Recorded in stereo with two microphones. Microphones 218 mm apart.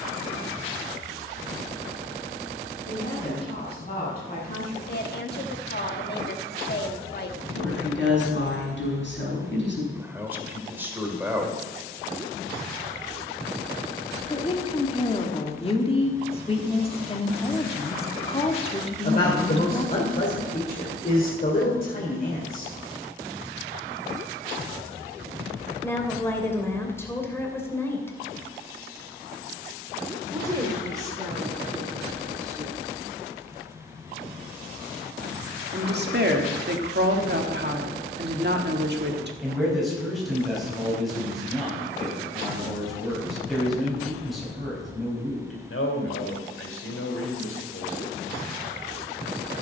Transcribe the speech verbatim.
It answered the call and made us stay and fight. Well, if he does mind doing so, it isn't. The house will keep it stirred about. For incomparable beauty, sweetness, and intelligence calls her to be about the most unpleasant creature is the little tiny ants. Now the lighted lamp told her it was night. What is this starry In despair, they crawled about the hive and did not know which way to turn. And where this first invest all wisdom is not, there, in our Lord's words, there is no deepness of earth, no root. No, no, I see no reason to suppose it.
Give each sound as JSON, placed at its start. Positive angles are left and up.
{"t": 2.9, "sound": "a woman speaking", "side_deg": 35, "distance_m": 4.5}
{"t": 4.8, "sound": "a woman speaking", "side_deg": 50, "distance_m": 1.3}
{"t": 7.5, "sound": "a woman speaking", "side_deg": 60, "distance_m": 5.5}
{"t": 9.9, "sound": "a man speaking", "side_deg": -10, "distance_m": 2.5}
{"t": 14.3, "sound": "a woman speaking", "side_deg": 25, "distance_m": 1.5}
{"t": 19.0, "sound": "a man speaking", "side_deg": 40, "distance_m": 2.0}
{"t": 25.8, "sound": "a woman speaking", "side_deg": 10, "distance_m": 2.5}
{"t": 30.3, "sound": "a woman speaking", "side_deg": -15, "distance_m": 2.0}
{"t": 35.7, "sound": "a woman speaking", "side_deg": -50, "distance_m": 1.5}
{"t": 39.4, "sound": "a man speaking", "side_deg": 0, "distance_m": 5.5}
{"t": 45.7, "sound": "a man speaking", "side_deg": 75, "distance_m": 2.5}